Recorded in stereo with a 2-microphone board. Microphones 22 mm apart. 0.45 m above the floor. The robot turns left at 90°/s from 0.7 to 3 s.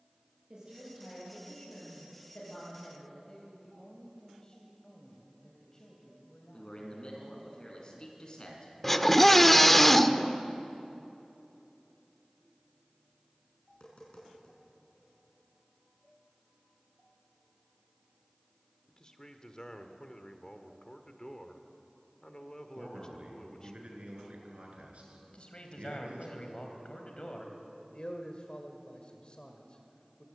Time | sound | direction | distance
0.5 | a woman speaking | 145° right | 9.5 m
3.3 | a woman speaking | 30° left (ahead or behind) | 2.5 m
6.5 | a man speaking | 30° left (ahead or behind) | 5 m
8.8 | a scream | 10° left (ahead or behind) | 0.8 m
13.7 | tapping | 45° left (ahead or behind) | 5.5 m
18.9 | a man speaking | 30° left (ahead or behind) | 1.6 m
22.8 | a man speaking | 55° right (ahead or behind) | 5.5 m
25.3 | a man speaking | 50° left (ahead or behind) | 3 m
27.9 | a man speaking | 40° left (ahead or behind) | 1.7 m